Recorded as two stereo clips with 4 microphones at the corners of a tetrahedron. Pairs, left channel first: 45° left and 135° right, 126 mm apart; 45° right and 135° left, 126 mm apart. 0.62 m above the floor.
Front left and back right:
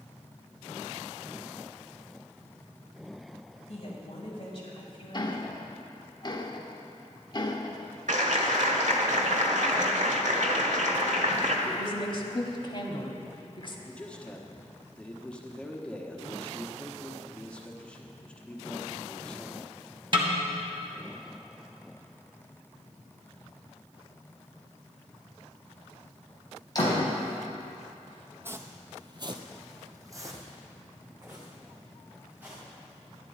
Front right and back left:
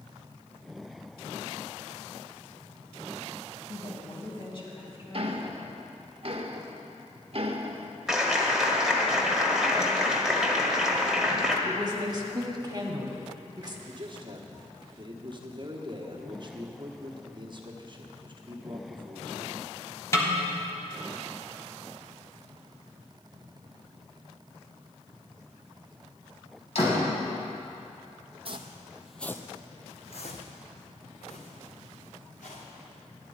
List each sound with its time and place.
3.7 s a woman speaking: 10° left, 2.5 m; by 5.6 s 5° right, 3.5 m
5.1 s ticking: 95° left, 0.8 m
8.1 s a clap: 140° right, 1.5 m
11.7 s a woman speaking: 85° left, 1.4 m
13.9 s a man speaking: 120° left, 1.2 m
20.1 s a snare drum: 100° right, 1.5 m
26.8 s a door slam: 10° right, 3 m
28.4 s footsteps: 160° left, 1.0 m; by 32.6 s 60° right, 4 m